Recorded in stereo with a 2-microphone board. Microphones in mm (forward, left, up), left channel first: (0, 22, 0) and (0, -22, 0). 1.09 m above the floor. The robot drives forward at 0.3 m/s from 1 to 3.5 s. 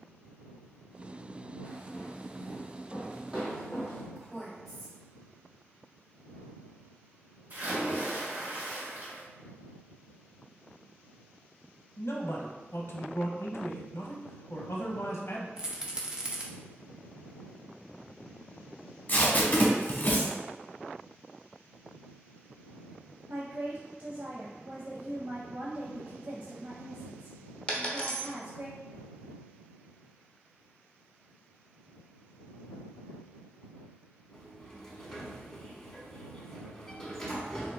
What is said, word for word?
Nobody ought to be brought into a hypnotic or otherwise bad. My great desire was that you might one day be convinced of my innocence. And God has great.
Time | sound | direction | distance
1.6 | footsteps | 15° right (ahead or behind) | 1.1 m
4.2 | a woman speaking | 10° right (ahead or behind) | 2.0 m
7.5 | a splash | 45° right (ahead or behind) | 1.4 m
12.0 | a man speaking | 70° left (ahead or behind) | 0.7 m
15.6 | a rattle | 20° right (ahead or behind) | 0.6 m
19.1 | tape being pulled | 40° left (ahead or behind) | 0.9 m
23.3 | a woman speaking | 60° right (ahead or behind) | 0.6 m
27.7 | a dropped coin | 20° left (ahead or behind) | 0.8 m
34.3 | a sliding door | 15° left (ahead or behind) | 0.7 m